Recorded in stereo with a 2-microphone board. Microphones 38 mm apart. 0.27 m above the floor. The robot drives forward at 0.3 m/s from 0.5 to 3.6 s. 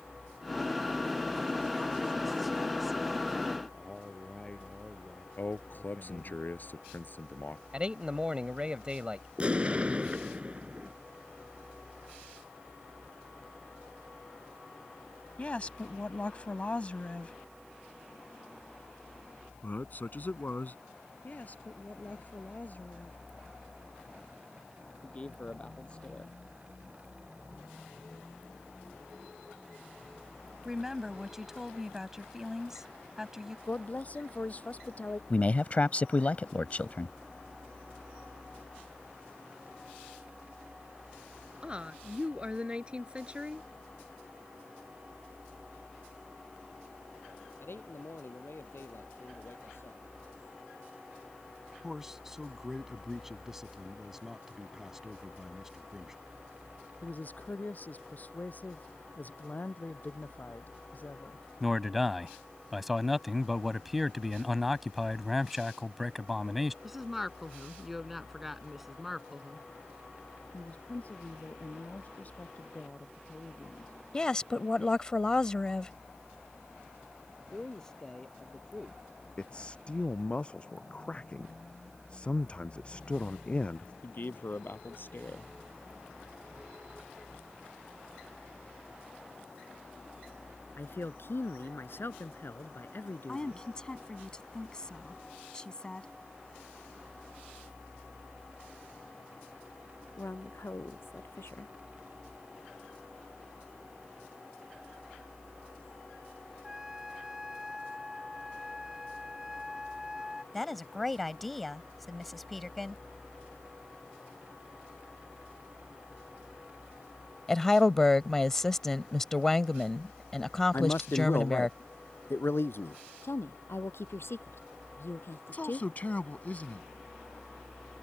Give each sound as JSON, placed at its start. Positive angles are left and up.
{"t": 3.7, "sound": "a man speaking", "side_deg": 15}
{"t": 5.4, "sound": "a man speaking", "side_deg": 50}
{"t": 7.7, "sound": "a man speaking", "side_deg": -25}
{"t": 9.4, "sound": "an explosion", "side_deg": -30}
{"t": 15.4, "sound": "a woman speaking", "side_deg": 35}
{"t": 19.6, "sound": "a man speaking", "side_deg": 50}
{"t": 21.2, "sound": "a woman speaking", "side_deg": 40}
{"t": 25.0, "sound": "a man speaking", "side_deg": 30}
{"t": 30.6, "sound": "a woman speaking", "side_deg": -10}
{"t": 33.7, "sound": "a woman speaking", "side_deg": 40}
{"t": 35.3, "sound": "a man speaking", "side_deg": 40}
{"t": 41.6, "sound": "a woman speaking", "side_deg": -25}
{"t": 47.6, "sound": "a man speaking", "side_deg": 75}
{"t": 51.8, "sound": "a man speaking", "side_deg": -10}
{"t": 57.0, "sound": "a woman speaking", "side_deg": 45}
{"t": 61.6, "sound": "a man speaking", "side_deg": -5}
{"t": 66.8, "sound": "a woman speaking", "side_deg": -5}
{"t": 70.5, "sound": "a woman speaking", "side_deg": 40}
{"t": 74.1, "sound": "a woman speaking", "side_deg": 20}
{"t": 77.5, "sound": "a man speaking", "side_deg": 15}
{"t": 79.4, "sound": "a man speaking", "side_deg": 25}
{"t": 84.0, "sound": "a man speaking", "side_deg": 55}
{"t": 90.8, "sound": "a man speaking", "side_deg": 70}
{"t": 93.3, "sound": "a woman speaking", "side_deg": 20}
{"t": 100.2, "sound": "a woman speaking", "side_deg": 70}
{"t": 106.6, "sound": "a trumpet", "side_deg": -10}
{"t": 110.5, "sound": "a woman speaking", "side_deg": 5}
{"t": 117.5, "sound": "a woman speaking", "side_deg": 10}
{"t": 120.7, "sound": "a man speaking", "side_deg": 70}
{"t": 123.2, "sound": "a woman speaking", "side_deg": 85}
{"t": 125.5, "sound": "a man speaking", "side_deg": 40}